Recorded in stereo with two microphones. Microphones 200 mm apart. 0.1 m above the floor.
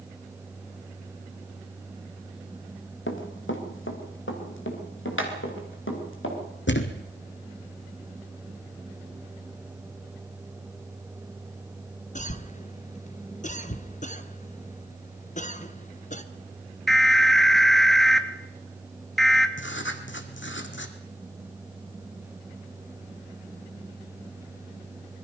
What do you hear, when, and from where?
3.1 s running footsteps: 75° left (ahead or behind), 3.5 m; by 6.4 s 85° left, 6 m
6.7 s a thud: 65° left (ahead or behind), 1.8 m
12.2 s a cough: 40° left (ahead or behind), 1.3 m
16.9 s an alarm: centre (ahead or behind), 1.5 m
19.6 s writing: 70° left (ahead or behind), 1.9 m